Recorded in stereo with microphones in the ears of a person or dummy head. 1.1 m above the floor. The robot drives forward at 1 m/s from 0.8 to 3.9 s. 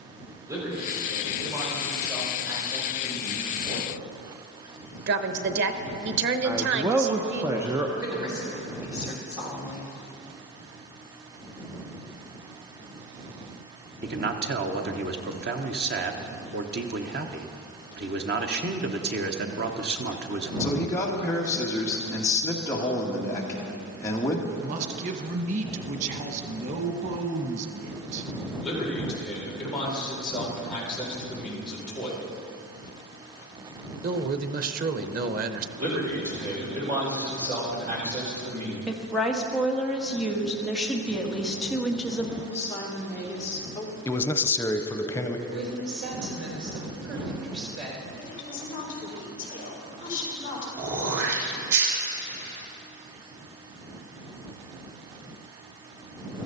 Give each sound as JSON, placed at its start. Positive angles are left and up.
{"t": 0.5, "sound": "a man speaking", "side_deg": -15, "distance_m": 4.5}
{"t": 5.1, "sound": "a woman speaking", "side_deg": -55, "distance_m": 1.2}
{"t": 6.4, "sound": "a man speaking", "side_deg": -15, "distance_m": 0.8}
{"t": 8.0, "sound": "a woman speaking", "side_deg": -15, "distance_m": 3.5}
{"t": 14.0, "sound": "a man speaking", "side_deg": -45, "distance_m": 1.0}
{"t": 20.6, "sound": "a man speaking", "side_deg": 15, "distance_m": 1.9}
{"t": 24.5, "sound": "a man speaking", "side_deg": -45, "distance_m": 1.1}
{"t": 28.6, "sound": "a man speaking", "side_deg": 5, "distance_m": 4.5}
{"t": 34.0, "sound": "a man speaking", "side_deg": -45, "distance_m": 0.8}
{"t": 35.8, "sound": "a man speaking", "side_deg": -40, "distance_m": 4.5}
{"t": 38.9, "sound": "a woman speaking", "side_deg": 5, "distance_m": 1.6}
{"t": 42.4, "sound": "a woman speaking", "side_deg": 20, "distance_m": 3.5}
{"t": 44.0, "sound": "a man speaking", "side_deg": 15, "distance_m": 0.7}
{"t": 45.5, "sound": "a woman speaking", "side_deg": -55, "distance_m": 4.5}
{"t": 48.2, "sound": "a woman speaking", "side_deg": 25, "distance_m": 5.5}
{"t": 50.8, "sound": "throat clearing", "side_deg": -75, "distance_m": 4.0}